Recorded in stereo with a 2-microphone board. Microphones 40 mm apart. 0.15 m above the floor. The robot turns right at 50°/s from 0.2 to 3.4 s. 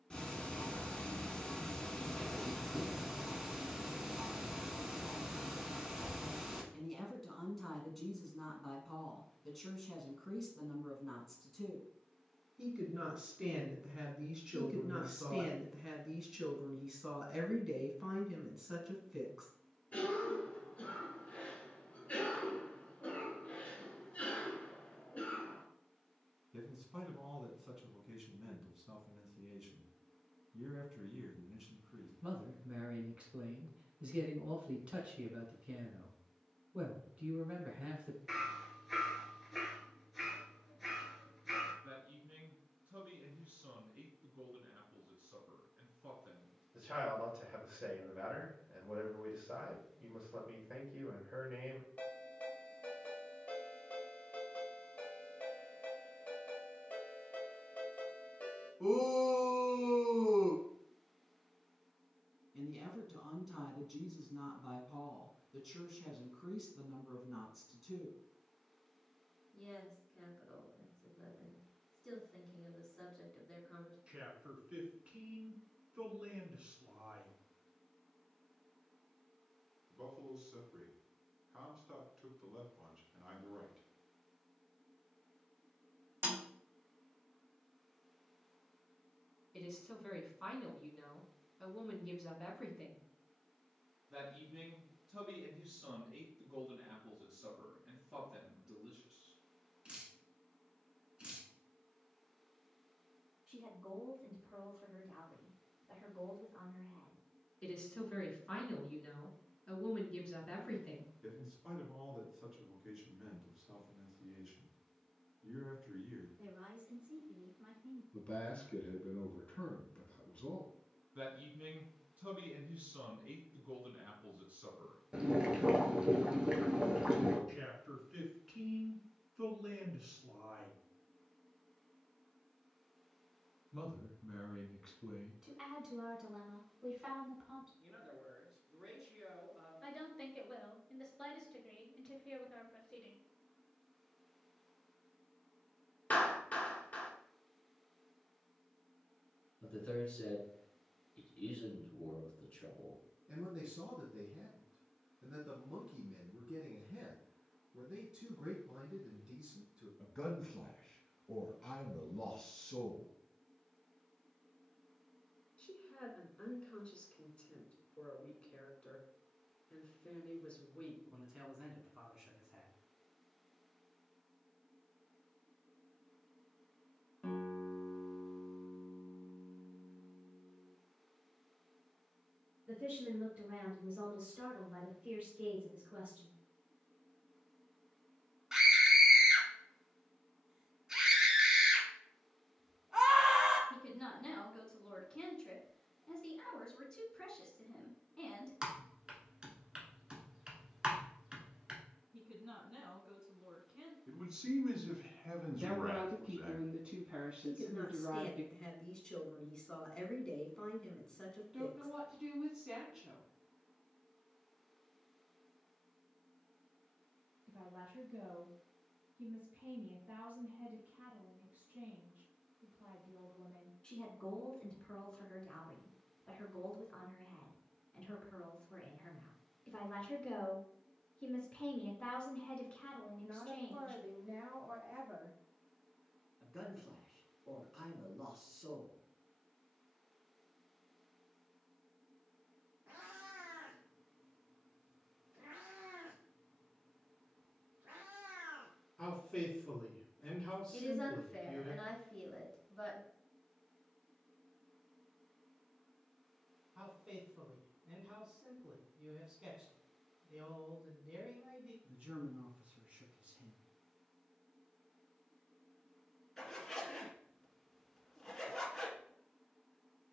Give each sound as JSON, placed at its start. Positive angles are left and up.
{"t": 0.1, "sound": "ticking", "side_deg": 25, "distance_m": 1.0}
{"t": 6.7, "sound": "a woman speaking", "side_deg": 5, "distance_m": 1.2}
{"t": 12.6, "sound": "a woman speaking", "side_deg": -20, "distance_m": 1.0}
{"t": 14.5, "sound": "a woman speaking", "side_deg": -5, "distance_m": 1.0}
{"t": 19.9, "sound": "a cough", "side_deg": 40, "distance_m": 1.6}
{"t": 26.5, "sound": "a man speaking", "side_deg": -10, "distance_m": 1.4}
{"t": 32.2, "sound": "a man speaking", "side_deg": -30, "distance_m": 1.3}
{"t": 38.3, "sound": "hammering", "side_deg": -5, "distance_m": 0.9}
{"t": 41.8, "sound": "a man speaking", "side_deg": -40, "distance_m": 1.6}
{"t": 46.7, "sound": "a man speaking", "side_deg": -20, "distance_m": 2.0}
{"t": 52.0, "sound": "a ringtone", "side_deg": 45, "distance_m": 1.5}
{"t": 58.8, "sound": "a shout", "side_deg": 0, "distance_m": 1.0}
{"t": 62.5, "sound": "a woman speaking", "side_deg": 0, "distance_m": 1.3}
{"t": 69.5, "sound": "a woman speaking", "side_deg": 15, "distance_m": 1.5}
{"t": 74.1, "sound": "a man speaking", "side_deg": -30, "distance_m": 1.4}
{"t": 79.9, "sound": "a man speaking", "side_deg": -15, "distance_m": 1.4}
{"t": 86.2, "sound": "a snare drum", "side_deg": -65, "distance_m": 1.7}
{"t": 89.5, "sound": "a woman speaking", "side_deg": 0, "distance_m": 1.2}
{"t": 94.1, "sound": "a man speaking", "side_deg": -15, "distance_m": 1.5}
{"t": 99.8, "sound": "dripping", "side_deg": -25, "distance_m": 1.5}
{"t": 103.5, "sound": "a woman speaking", "side_deg": -10, "distance_m": 1.9}
{"t": 107.6, "sound": "a woman speaking", "side_deg": 20, "distance_m": 1.7}
{"t": 111.2, "sound": "a man speaking", "side_deg": -10, "distance_m": 1.8}
{"t": 116.4, "sound": "a woman speaking", "side_deg": -35, "distance_m": 1.3}
{"t": 118.1, "sound": "a man speaking", "side_deg": 35, "distance_m": 1.9}
{"t": 121.2, "sound": "a man speaking", "side_deg": -45, "distance_m": 1.9}
{"t": 125.1, "sound": "boiling", "side_deg": -30, "distance_m": 0.9}
{"t": 127.5, "sound": "a man speaking", "side_deg": -10, "distance_m": 1.8}
{"t": 133.7, "sound": "a man speaking", "side_deg": 15, "distance_m": 1.4}
{"t": 135.4, "sound": "a woman speaking", "side_deg": -15, "distance_m": 1.1}
{"t": 137.8, "sound": "a man speaking", "side_deg": -10, "distance_m": 1.4}
{"t": 139.8, "sound": "a woman speaking", "side_deg": 10, "distance_m": 1.9}
{"t": 146.1, "sound": "a clap", "side_deg": 40, "distance_m": 1.3}
{"t": 149.6, "sound": "a man speaking", "side_deg": 35, "distance_m": 1.9}
{"t": 153.3, "sound": "a man speaking", "side_deg": -25, "distance_m": 1.8}
{"t": 160.0, "sound": "a man speaking", "side_deg": 10, "distance_m": 1.1}
{"t": 165.6, "sound": "a woman speaking", "side_deg": 30, "distance_m": 1.4}
{"t": 171.1, "sound": "a man speaking", "side_deg": -20, "distance_m": 1.1}
{"t": 177.2, "sound": "a guitar", "side_deg": 25, "distance_m": 0.8}
{"t": 182.7, "sound": "a woman speaking", "side_deg": -45, "distance_m": 1.9}
{"t": 188.5, "sound": "a scream", "side_deg": -15, "distance_m": 1.1}
{"t": 193.7, "sound": "a woman speaking", "side_deg": 20, "distance_m": 1.2}
{"t": 198.6, "sound": "typing on a keyboard", "side_deg": -25, "distance_m": 1.0}
{"t": 202.1, "sound": "a woman speaking", "side_deg": -25, "distance_m": 1.2}
{"t": 204.1, "sound": "a man speaking", "side_deg": -15, "distance_m": 1.1}
{"t": 205.6, "sound": "a woman speaking", "side_deg": -30, "distance_m": 1.6}
{"t": 207.4, "sound": "a woman speaking", "side_deg": 20, "distance_m": 1.1}
{"t": 211.5, "sound": "a woman speaking", "side_deg": -15, "distance_m": 1.1}
{"t": 217.5, "sound": "a woman speaking", "side_deg": -45, "distance_m": 2.0}
{"t": 223.8, "sound": "a woman speaking", "side_deg": 20, "distance_m": 1.8}
{"t": 229.7, "sound": "a woman speaking", "side_deg": 25, "distance_m": 1.6}
{"t": 233.2, "sound": "a woman speaking", "side_deg": -35, "distance_m": 2.0}
{"t": 236.4, "sound": "a man speaking", "side_deg": -5, "distance_m": 1.3}
{"t": 242.9, "sound": "a cat meowing", "side_deg": -65, "distance_m": 1.9}
{"t": 249.0, "sound": "a man speaking", "side_deg": 15, "distance_m": 1.5}
{"t": 250.7, "sound": "a woman speaking", "side_deg": 15, "distance_m": 1.3}
{"t": 256.8, "sound": "a man speaking", "side_deg": -20, "distance_m": 1.1}
{"t": 261.8, "sound": "a man speaking", "side_deg": -35, "distance_m": 1.8}
{"t": 266.4, "sound": "a zipper", "side_deg": 10, "distance_m": 1.5}